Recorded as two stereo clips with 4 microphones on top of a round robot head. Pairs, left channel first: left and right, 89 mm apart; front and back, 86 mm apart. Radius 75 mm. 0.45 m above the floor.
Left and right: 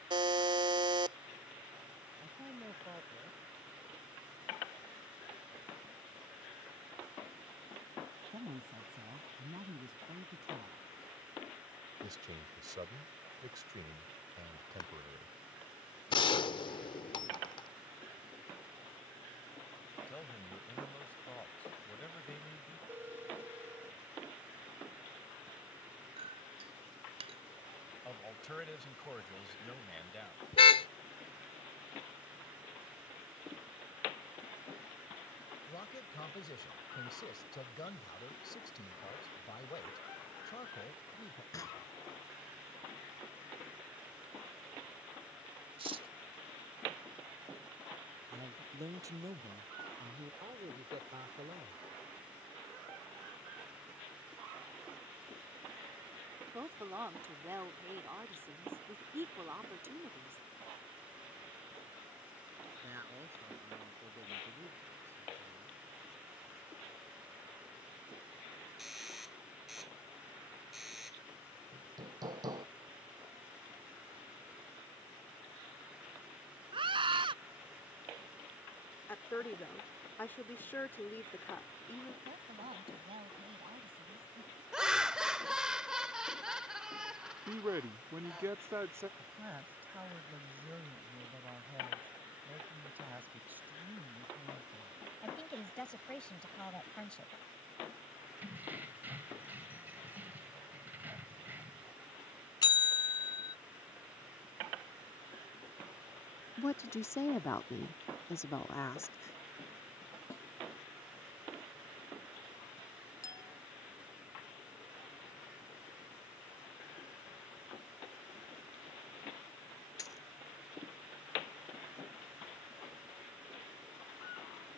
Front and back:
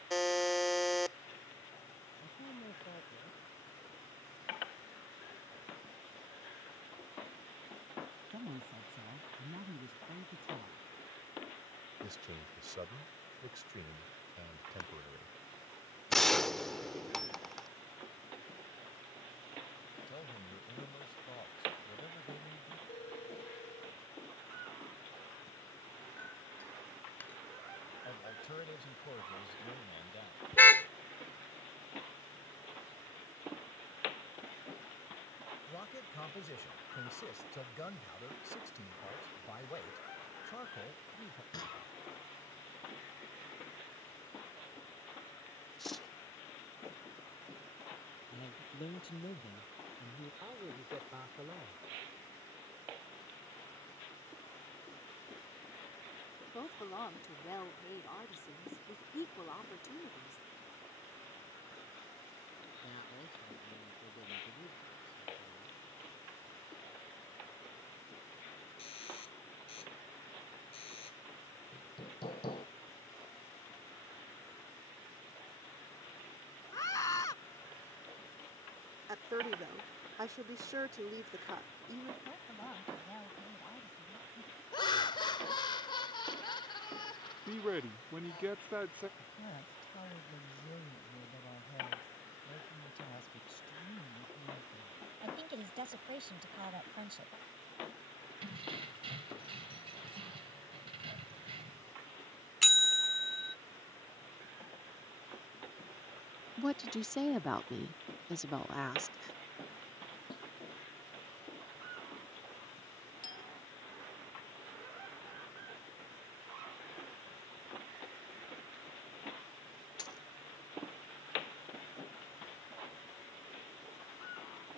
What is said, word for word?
I find no fault with it. Someone said so, and now he was afraid to try. This change was sudden, extreme, and temporary. Tell him your innermost thoughts, whatever they may be. Of alternatives and cordials, no man doubt. Rocket composition consists of gunpowder, sixteen parts by weight, charcoal, three parts. I've learned to know him, and he'll already get back alone. Both belong to well-paid artisans with equal opportunities. That also means they didn't believe it. At thirty, though, I shall be sure to leave the cut. You both belong to well-paid artisans. Be ready when he gets that set. Plants towered luxuriantly above our heads, making the task extremely painful. I think it is desecration to call that friendship. What did you say about me? Isabel asked.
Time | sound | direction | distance
0.1 | a buzzer | 90° right | ?
2.2 | a man speaking | 15° right | ?
8.3 | a woman speaking | 140° right | ?
12.0 | a man speaking | 135° right | ?
14.8 | a clap | 50° left | ?
16.1 | a gunshot | 85° left | ?
20.1 | a man speaking | 20° left | ?
22.9 | a phone ringing | 20° right | ?
26.2 | a clink | 75° right | ?
28.1 | a man speaking | 5° left | ?
30.5 | a car horn | 70° left | ?
35.7 | a man speaking | 55° left | ?
41.5 | knocking | 40° left | ?
45.8 | cutlery clinking | 85° right | ?
48.3 | a man speaking | 35° right | ?
50.4 | a man speaking | 115° right | ?
56.5 | a woman speaking | 40° right | ?
62.8 | a man speaking | 25° right | ?
68.8 | a doorbell | straight ahead | ?
71.7 | hammering | 45° right | ?
76.7 | a scream | 60° right | ?
79.1 | a woman speaking | 155° left | ?
82.2 | a woman speaking | 75° right | ?
84.7 | laughter | 10° right | ?
87.5 | a man speaking | 120° right | ?
89.2 | a woman speaking | 20° right | ?
95.2 | a woman speaking | 170° left | ?
98.4 | keys jangling | 165° right | ?
102.6 | a bell | 90° left | ?
106.6 | a woman speaking | 85° left | ?
110.3 | a snare drum | 35° left | ?
113.2 | a clink | 35° left | ?
120.0 | a dropped coin | 40° left | ?